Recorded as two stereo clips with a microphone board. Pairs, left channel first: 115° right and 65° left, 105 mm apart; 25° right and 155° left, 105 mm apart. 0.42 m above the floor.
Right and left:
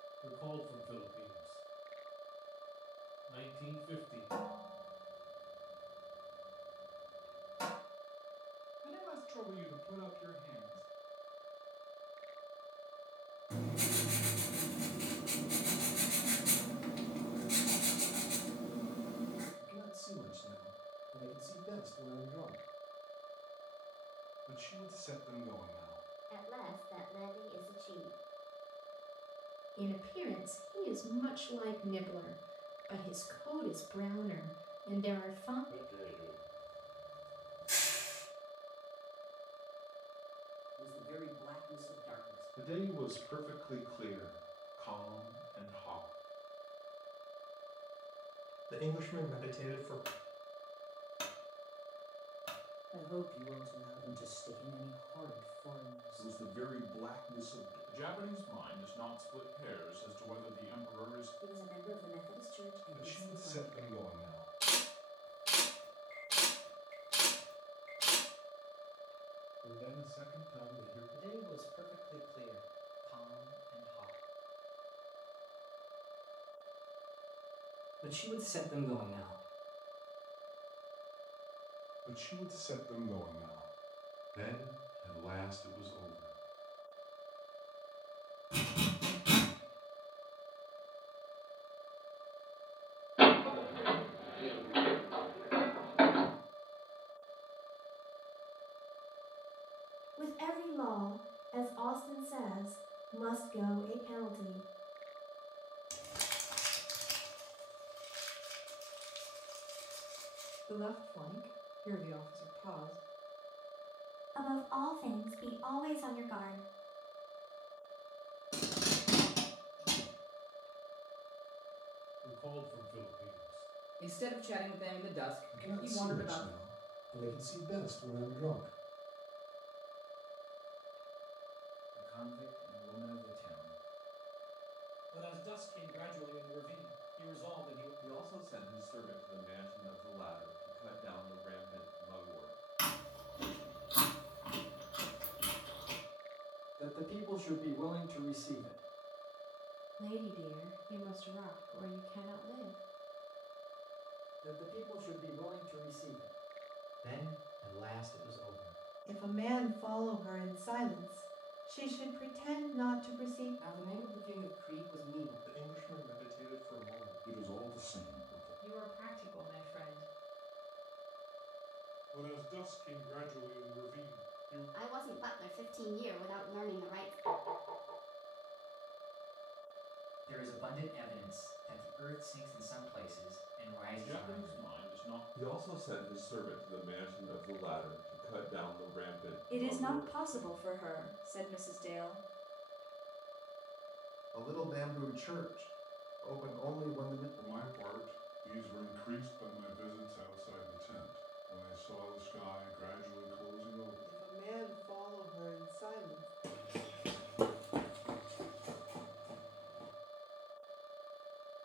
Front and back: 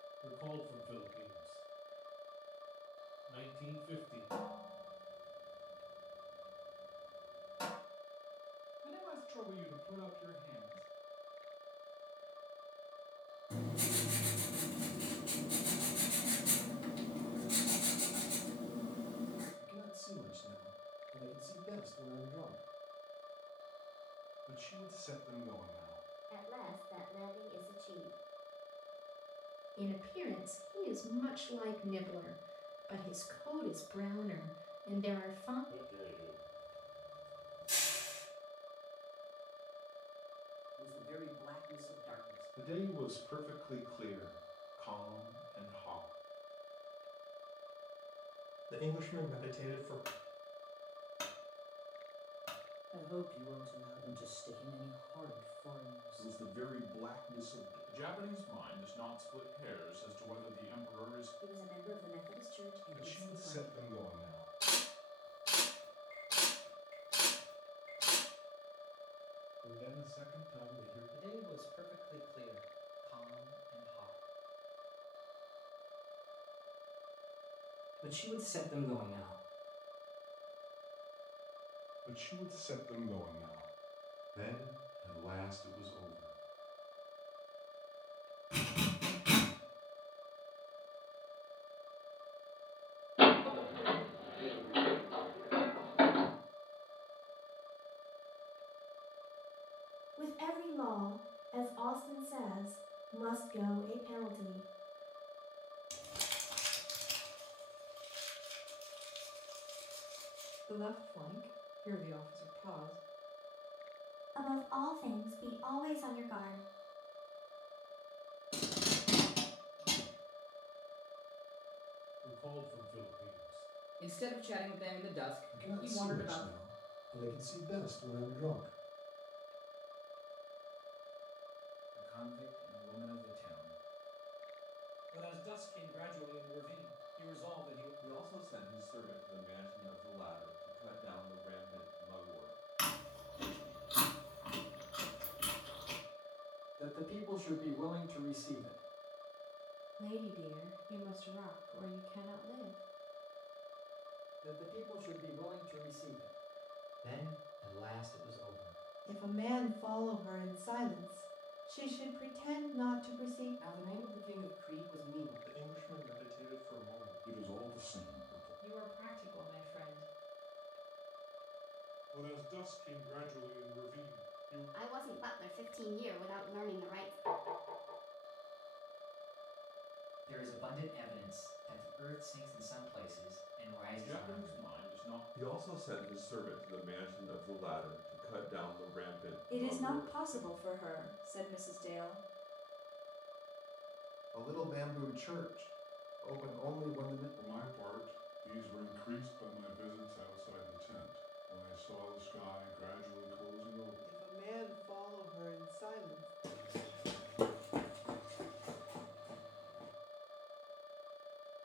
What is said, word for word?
were called from Philippines. nineteen fifty. I now ask trouble you to put up your hands. I cannot see much now, but I can see best when I'm drunk. But she would set them going now. At last, that levy is achieved. In appearance, he is much like Nibbler, but his coat is browner, and there are fine... Potato. It was the very blackness of darkness. The day was perfectly clear, calm, and hot. The Englishman meditated for... I hope you won't allow them to stick in any horrid foreigners. It was the very blackness of... The Japanese mind does not split hairs as to whether the emperor is... He was a member of the Methodist Church and... But she would set them going now. And then the second time they heard... The day was perfectly clear, calm, and hot. But she would set them going now. But she would set them going now. Then, at last, it was over. With every law, as Austin says, must go a penalty. The left flank. Here the officer paused. Above all things, be always on your guard. We're called from Philippines. Instead of chatting with them in the dusk, he wandered about. Now, but I can see best when I'm drunk. A convict and a woman of the town. But as dusk came gradually in the ravine, he resolved that he would... He also sent his servant to the mansion of the latter to cut down the rampant mugwort. That the people should be willing to receive it. Lady dear, you must rock or you cannot live. That the people should be willing to receive it. Then, at last it was over. If a man follow her in silence, she should pretend not to perceive. Now the name of the king of Crete was Nemo. The Englishman meditated for a moment. It was all the same. You are practical, my friend. But as dusk came gradually in the ravine, you... I wasn't butler fifteen years without learning the rights. There is abundant evidence that the earth sinks in some places and rises. Japanese mind is not. He also sent his servant to the mansion of the latter to cut down the rampant. It is not possible for her, said Missus Dale. A little bamboo church, open only when the... For my part, these were increased by my visits outside the tent, when I saw the sky gradually closing over. If a man follow her in silence...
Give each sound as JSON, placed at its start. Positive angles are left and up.
{"t": 0.2, "sound": "a man speaking", "azimuth_deg": -70, "distance_m": 1.3}
{"t": 4.3, "sound": "a cupboard door", "azimuth_deg": -65, "distance_m": 2.0}
{"t": 8.8, "sound": "a man speaking", "azimuth_deg": -10, "distance_m": 1.2}
{"t": 13.5, "sound": "writing", "azimuth_deg": -15, "distance_m": 2.5}
{"t": 19.6, "sound": "a man speaking", "azimuth_deg": -85, "distance_m": 1.2}
{"t": 24.5, "sound": "a man speaking", "azimuth_deg": -80, "distance_m": 1.2}
{"t": 26.3, "sound": "a woman speaking", "azimuth_deg": 180, "distance_m": 0.9}
{"t": 29.8, "sound": "a woman speaking", "azimuth_deg": -120, "distance_m": 1.3}
{"t": 35.7, "sound": "a rattle", "azimuth_deg": -170, "distance_m": 1.1}
{"t": 40.8, "sound": "a man speaking", "azimuth_deg": 50, "distance_m": 2.0}
{"t": 42.6, "sound": "a man speaking", "azimuth_deg": -80, "distance_m": 1.0}
{"t": 48.7, "sound": "a man speaking", "azimuth_deg": -30, "distance_m": 1.1}
{"t": 50.0, "sound": "a clunk", "azimuth_deg": -80, "distance_m": 1.0}
{"t": 52.9, "sound": "a woman speaking", "azimuth_deg": -135, "distance_m": 1.0}
{"t": 56.2, "sound": "a man speaking", "azimuth_deg": 10, "distance_m": 1.7}
{"t": 57.9, "sound": "a man speaking", "azimuth_deg": -70, "distance_m": 1.2}
{"t": 61.4, "sound": "a woman speaking", "azimuth_deg": 105, "distance_m": 0.8}
{"t": 62.9, "sound": "a man speaking", "azimuth_deg": -5, "distance_m": 2.0}
{"t": 64.6, "sound": "a camera shutter", "azimuth_deg": -25, "distance_m": 1.2}
{"t": 69.6, "sound": "a man speaking", "azimuth_deg": -100, "distance_m": 1.4}
{"t": 71.1, "sound": "a man speaking", "azimuth_deg": -100, "distance_m": 1.4}
{"t": 78.0, "sound": "a man speaking", "azimuth_deg": 15, "distance_m": 1.0}
{"t": 82.0, "sound": "a man speaking", "azimuth_deg": -130, "distance_m": 1.3}
{"t": 84.3, "sound": "a man speaking", "azimuth_deg": -175, "distance_m": 1.3}
{"t": 88.5, "sound": "a zipper", "azimuth_deg": 65, "distance_m": 1.9}
{"t": 93.2, "sound": "a door slam", "azimuth_deg": -25, "distance_m": 1.6}
{"t": 100.2, "sound": "a woman speaking", "azimuth_deg": -155, "distance_m": 1.2}
{"t": 105.9, "sound": "crumpling", "azimuth_deg": -175, "distance_m": 0.8}
{"t": 110.7, "sound": "a woman speaking", "azimuth_deg": -125, "distance_m": 1.1}
{"t": 114.3, "sound": "a woman speaking", "azimuth_deg": 125, "distance_m": 1.0}
{"t": 118.5, "sound": "tape being pulled", "azimuth_deg": -55, "distance_m": 1.0}
{"t": 122.2, "sound": "a man speaking", "azimuth_deg": -35, "distance_m": 1.6}
{"t": 124.0, "sound": "a man speaking", "azimuth_deg": 100, "distance_m": 0.8}
{"t": 125.5, "sound": "a man speaking", "azimuth_deg": 20, "distance_m": 2.0}
{"t": 131.9, "sound": "a man speaking", "azimuth_deg": 65, "distance_m": 1.5}
{"t": 135.1, "sound": "a man speaking", "azimuth_deg": -75, "distance_m": 1.7}
{"t": 138.0, "sound": "a man speaking", "azimuth_deg": -10, "distance_m": 1.4}
{"t": 142.8, "sound": "chewing", "azimuth_deg": -105, "distance_m": 1.3}
{"t": 146.8, "sound": "a man speaking", "azimuth_deg": 25, "distance_m": 2.5}
{"t": 150.0, "sound": "a woman speaking", "azimuth_deg": 110, "distance_m": 1.0}
{"t": 154.4, "sound": "a man speaking", "azimuth_deg": 25, "distance_m": 1.0}
{"t": 157.0, "sound": "a man speaking", "azimuth_deg": -15, "distance_m": 2.0}
{"t": 159.1, "sound": "a woman speaking", "azimuth_deg": -35, "distance_m": 1.0}
{"t": 163.6, "sound": "a man speaking", "azimuth_deg": 30, "distance_m": 2.5}
{"t": 165.4, "sound": "a man speaking", "azimuth_deg": -70, "distance_m": 1.6}
{"t": 167.2, "sound": "a man speaking", "azimuth_deg": -145, "distance_m": 0.8}
{"t": 168.6, "sound": "a woman speaking", "azimuth_deg": -20, "distance_m": 1.5}
{"t": 172.1, "sound": "a man speaking", "azimuth_deg": -100, "distance_m": 1.4}
{"t": 174.7, "sound": "a woman speaking", "azimuth_deg": 100, "distance_m": 1.1}
{"t": 177.2, "sound": "tapping", "azimuth_deg": 55, "distance_m": 2.0}
{"t": 180.3, "sound": "a man speaking", "azimuth_deg": 5, "distance_m": 2.5}
{"t": 184.0, "sound": "a man speaking", "azimuth_deg": 50, "distance_m": 1.8}
{"t": 185.3, "sound": "a man speaking", "azimuth_deg": 70, "distance_m": 1.6}
{"t": 189.5, "sound": "a woman speaking", "azimuth_deg": -5, "distance_m": 0.9}
{"t": 194.3, "sound": "a man speaking", "azimuth_deg": -80, "distance_m": 1.3}
{"t": 197.4, "sound": "a man speaking", "azimuth_deg": 15, "distance_m": 2.0}
{"t": 204.0, "sound": "a woman speaking", "azimuth_deg": 60, "distance_m": 0.8}
{"t": 206.4, "sound": "running footsteps", "azimuth_deg": -55, "distance_m": 0.5}